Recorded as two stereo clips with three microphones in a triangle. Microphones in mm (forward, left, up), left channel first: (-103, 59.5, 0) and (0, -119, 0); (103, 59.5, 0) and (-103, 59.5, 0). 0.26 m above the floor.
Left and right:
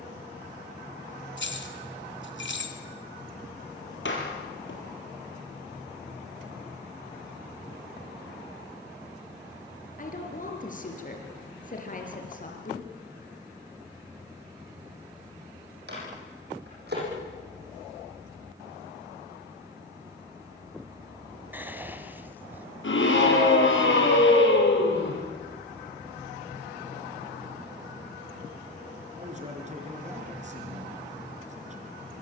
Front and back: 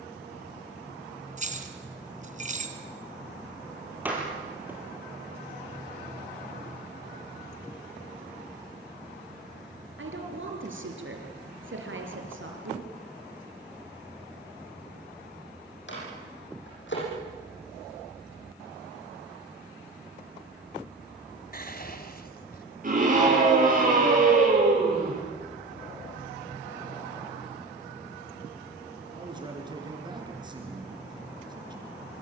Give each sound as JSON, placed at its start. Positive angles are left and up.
{"t": 1.4, "sound": "keys jangling", "azimuth_deg": 130, "distance_m": 1.9}
{"t": 4.0, "sound": "a door slam", "azimuth_deg": 100, "distance_m": 5.5}
{"t": 10.0, "sound": "a woman speaking", "azimuth_deg": 170, "distance_m": 5.0}
{"t": 15.9, "sound": "a microwave", "azimuth_deg": -25, "distance_m": 9.0}
{"t": 21.5, "sound": "whispering", "azimuth_deg": 20, "distance_m": 1.8}
{"t": 22.8, "sound": "a scream", "azimuth_deg": 130, "distance_m": 7.0}
{"t": 29.1, "sound": "a man speaking", "azimuth_deg": -115, "distance_m": 4.5}